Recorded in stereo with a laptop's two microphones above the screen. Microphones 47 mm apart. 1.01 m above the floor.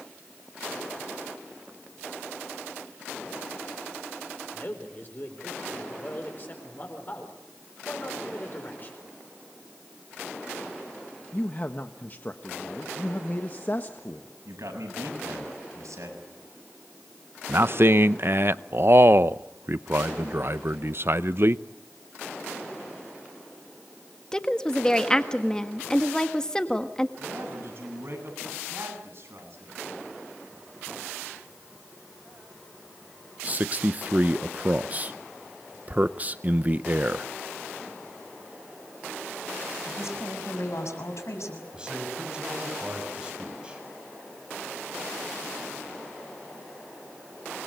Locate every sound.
4.5 s a man speaking: 40° left (ahead or behind), 4.5 m
11.3 s a man speaking: 40° left (ahead or behind), 1.3 m
14.4 s a man speaking: 90° right, 6.5 m
17.5 s a man speaking: 50° right (ahead or behind), 0.7 m
24.3 s a woman speaking: 15° left (ahead or behind), 1.3 m
27.2 s a man speaking: 50° right (ahead or behind), 9.5 m
33.4 s a man speaking: 30° right (ahead or behind), 0.5 m
39.9 s a woman speaking: 65° left (ahead or behind), 6 m
41.7 s a man speaking: 20° right (ahead or behind), 8 m